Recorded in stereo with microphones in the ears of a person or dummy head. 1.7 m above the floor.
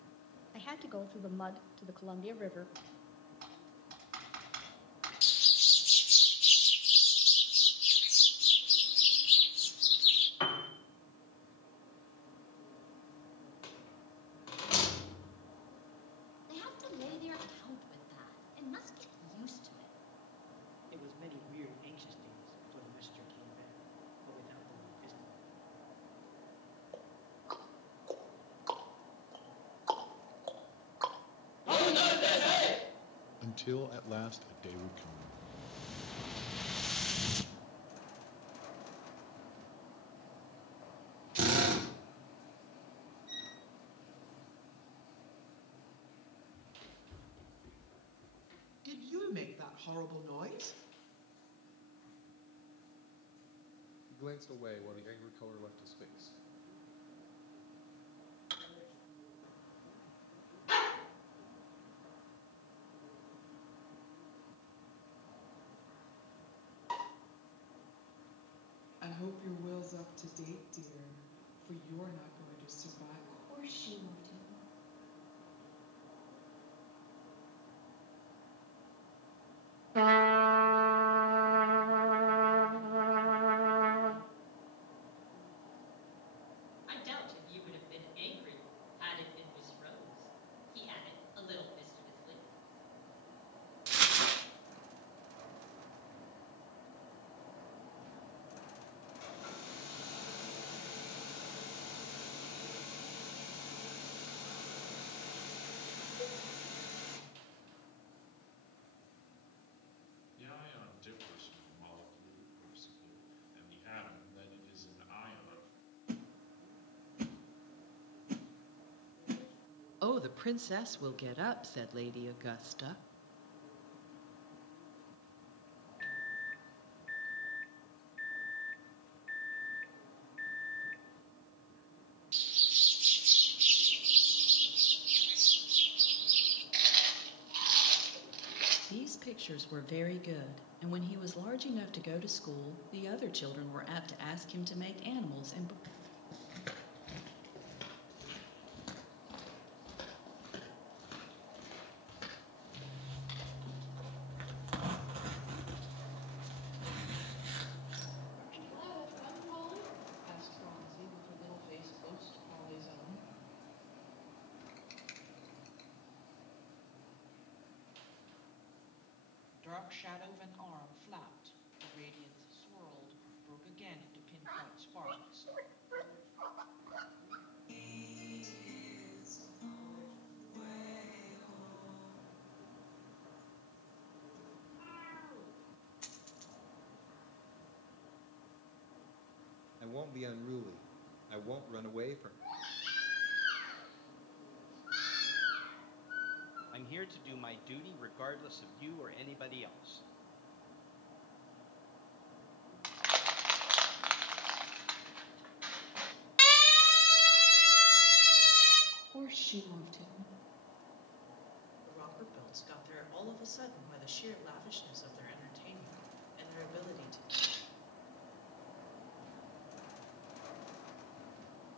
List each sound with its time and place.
0.5 s a woman speaking: 5° left (ahead or behind), 1.1 m
2.8 s typing on a keyboard: 45° right (ahead or behind), 3 m
5.2 s a bird: 35° left (ahead or behind), 0.6 m
10.4 s a piano: 25° left (ahead or behind), 1.8 m
13.6 s a rattle: 30° left (ahead or behind), 1.6 m
16.5 s a woman speaking: 85° left, 1.8 m
20.9 s a man speaking: 65° right (ahead or behind), 1.7 m
26.9 s ticking: 20° right (ahead or behind), 0.9 m
31.7 s a shout: 35° left (ahead or behind), 1.1 m
33.4 s a man speaking: 35° left (ahead or behind), 0.6 m
35.0 s an explosion: centre (ahead or behind), 0.6 m
41.4 s a drill: 40° right (ahead or behind), 2 m
43.3 s a violin: 30° right (ahead or behind), 4 m
46.5 s running footsteps: 30° left (ahead or behind), 6 m; by 48.7 s 25° left (ahead or behind), 8 m
48.9 s a woman speaking: 70° right (ahead or behind), 1.4 m
54.1 s a man speaking: 60° left (ahead or behind), 0.8 m
58.5 s dishes clattering: 50° right (ahead or behind), 2 m
60.7 s a dog barking: 45° left (ahead or behind), 7 m
66.9 s a pop: 5° right (ahead or behind), 8 m
69.0 s a woman speaking: 50° left (ahead or behind), 2 m
73.3 s a woman speaking: 10° left (ahead or behind), 7.5 m
80.0 s a trumpet: 30° right (ahead or behind), 0.6 m
86.9 s a woman speaking: 85° left, 8.5 m
93.9 s crumpling: 50° right (ahead or behind), 0.6 m
99.2 s a hair dryer: 70° left (ahead or behind), 5.5 m
106.2 s a cowbell: 30° left (ahead or behind), 3 m
110.4 s a man speaking: 65° left (ahead or behind), 6 m
116.1 s a whoosh: 45° right (ahead or behind), 0.6 m
120.0 s a woman speaking: 60° right (ahead or behind), 0.5 m
126.0 s a microwave: 5° left (ahead or behind), 0.7 m
132.3 s a bird: 40° right (ahead or behind), 0.7 m
136.7 s chewing: 55° right (ahead or behind), 1.5 m
138.9 s a woman speaking: 75° left (ahead or behind), 1.4 m
145.8 s footsteps: 20° right (ahead or behind), 1.7 m; by 153.8 s 35° left (ahead or behind), 8.5 m
152.8 s a zipper: 30° right (ahead or behind), 1.2 m
158.4 s a woman speaking: 45° left (ahead or behind), 3 m
164.7 s a rattle: 70° left (ahead or behind), 3 m
169.5 s a woman speaking: 5° right (ahead or behind), 2.5 m
174.4 s a squeak: 40° right (ahead or behind), 0.7 m
177.7 s a guitar: 45° left (ahead or behind), 1.7 m
184.7 s a cat meowing: 15° left (ahead or behind), 8.5 m
186.0 s a dropped coin: 10° left (ahead or behind), 1.0 m
189.8 s a man speaking: 40° right (ahead or behind), 0.7 m
192.4 s a baby crying: 80° left, 9.5 m
196.7 s a man speaking: 25° left (ahead or behind), 0.8 m
202.8 s crushing: 5° right (ahead or behind), 0.6 m
206.4 s a siren: 5° left (ahead or behind), 2.5 m; by 208.8 s 50° left (ahead or behind), 2.0 m
208.9 s a woman speaking: 15° right (ahead or behind), 1.2 m
211.9 s a woman speaking: 85° left, 3.5 m
217.3 s a camera shutter: 25° right (ahead or behind), 5 m